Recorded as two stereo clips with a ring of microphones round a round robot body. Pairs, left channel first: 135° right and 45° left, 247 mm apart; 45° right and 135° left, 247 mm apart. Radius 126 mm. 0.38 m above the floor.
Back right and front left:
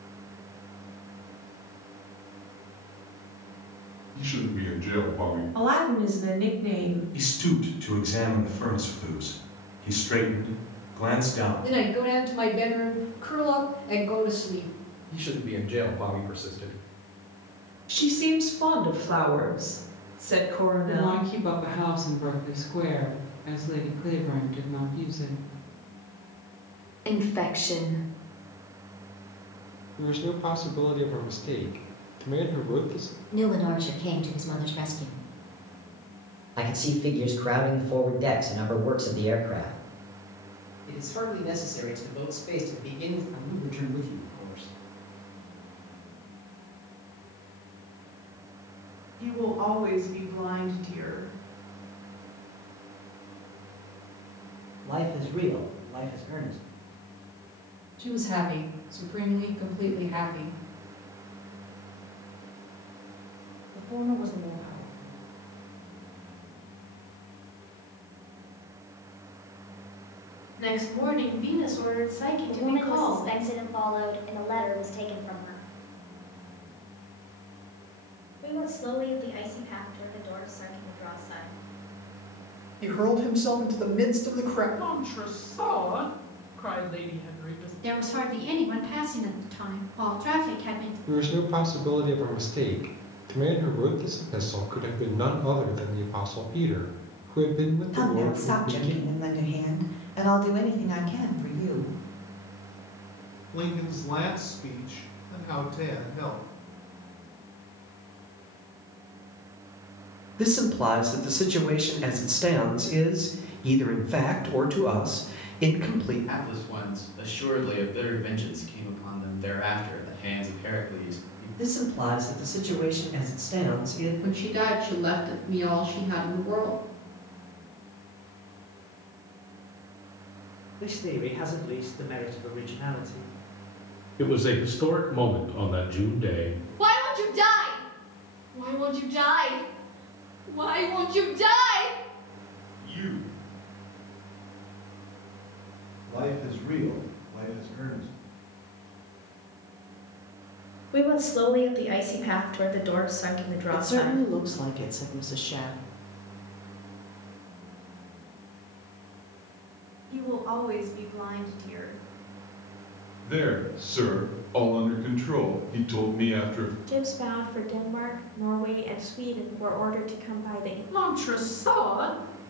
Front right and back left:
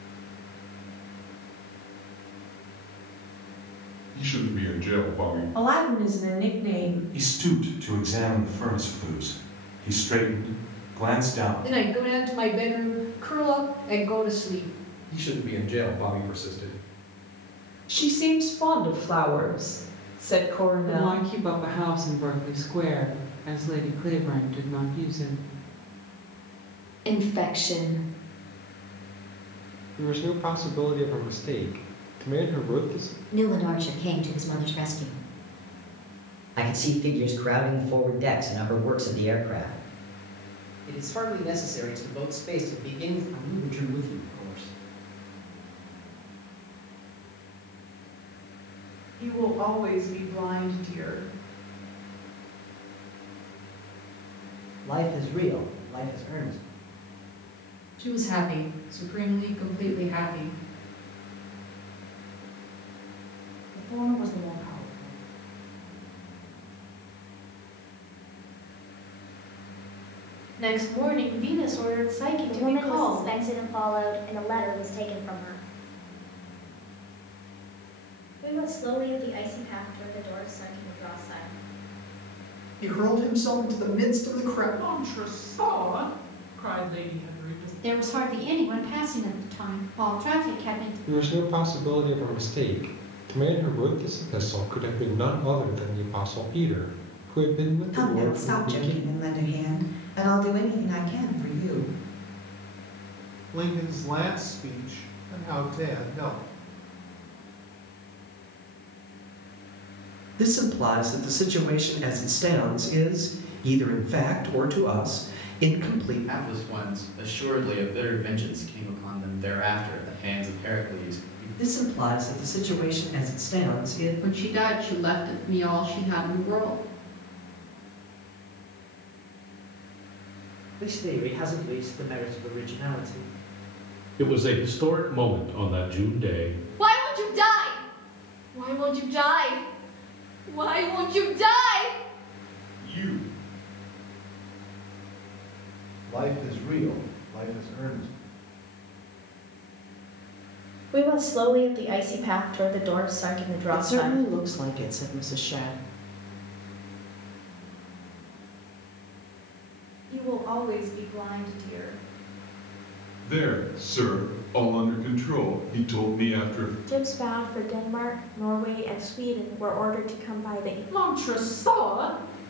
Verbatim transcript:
He shouldn't be in jail, Bobby. Aladdin isn't a nickname. He stooped to examine the furnace flues. He straightened, glanced down. Then I'd go down to my bedroom, curl up, and go to sleep. He shouldn't be in jail, Bobby persisted. She seems fond of flowers, said Coronel. Then why keep up a house in Berkeley Square, as Lady Clavering did not use it? Infection. There was no possibility of a mistake. The man who wrote this... Newland Archer came to his mother's rescue. I could see figures crowding the forward decks and upper works of the aircraft. It is hardly necessary to devote space to begin with. I will return with you, of course. You will always be blind, dear. Life is real. Life is earnest. She was happy, supremely, completely happy. The former was the more powerful. Next morning, Venus ordered Psyche to be called. The woman was suspected and followed, and a letter was taken from her. We went slowly up the icy path toward the door of Sark Madra's side. He hurled himself into the midst of the crowd. Montresor! Cried Lady Henrietta. There was hardly anyone passing at the time. All traffic had been... There was no possibility of a mistake. The man who wrote this epistle could have been none other than the Apostle Peter, who had been with the Lord. Come now, stop joking and lend a hand, and I'll do anything I can for you. Lincoln's last speech and how Tad helped. This implies that the situation as it stands is, either in fact or to us, incomplete. Hapless ones, assuredly a bitter vengeance came upon them thereafter at the hands of Heracles. This implies that the situation as it stands is... When she died, she left me all she had in the world. This theory has at least the merit of originality. It was a historic moment on that June day. Why won't you die? Why won't you die? Why won't you die? You. Life is real. Life is earnest. We went slowly up the icy path toward the door of Sark Madra's. It certainly looks like it, said Missus Shad. You will always be blind, dear. There, sir, all under control, he told me after... Ships bound for Denmark, Norway, and Sweden were ordered to come by the... Montresor!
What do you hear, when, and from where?
4.2 s a man speaking: 35° right, 2.5 m
5.5 s a woman speaking: 30° left, 2 m
7.1 s a man speaking: 165° right, 1.8 m
11.6 s a woman speaking: 120° right, 1.4 m
15.1 s a man speaking: 35° right, 1.0 m
17.9 s a woman speaking: 25° left, 1.4 m
20.9 s a woman speaking: 140° right, 1.2 m
27.1 s a woman speaking: 70° right, 0.8 m
30.0 s a man speaking: 115° right, 0.8 m
33.3 s a woman speaking: 80° right, 1.0 m
36.6 s a man speaking: 110° left, 1.3 m
40.9 s a man speaking: 140° right, 1.5 m
43.3 s a man speaking: 105° left, 1.9 m
49.2 s a woman speaking: 55° left, 2 m
54.9 s a man speaking: 10° left, 1.1 m
58.0 s a woman speaking: 25° right, 2.5 m
63.8 s a woman speaking: 25° right, 1.9 m
70.6 s a woman speaking: 135° right, 1.5 m
72.5 s a woman speaking: 115° right, 0.8 m
78.4 s a woman speaking: 80° right, 1.8 m
82.8 s a woman speaking: 40° right, 2 m
84.8 s a woman speaking: 140° left, 1.3 m
87.8 s a woman speaking: 80° left, 1.8 m
91.1 s a man speaking: 100° left, 0.9 m
97.9 s a woman speaking: 75° right, 1.3 m
103.5 s a man speaking: 150° right, 0.9 m
110.4 s a man speaking: 130° left, 1.0 m
116.3 s a man speaking: straight behind, 1.4 m
121.6 s a man speaking: 10° right, 2.0 m
124.2 s a woman speaking: 5° right, 1.9 m
130.8 s a man speaking: 170° right, 1.3 m
134.2 s a man speaking: 160° left, 1.1 m
136.8 s a shout: 60° left, 0.8 m
142.8 s a man speaking: 15° left, 2.5 m
146.1 s a man speaking: 25° left, 1.8 m
150.9 s a woman speaking: 160° right, 1.0 m
153.7 s a woman speaking: 90° right, 0.8 m
160.1 s a woman speaking: 70° left, 1.3 m
163.2 s a man speaking: 35° right, 1.4 m
166.9 s a woman speaking: 25° left, 0.8 m
170.9 s a woman speaking: 110° right, 1.0 m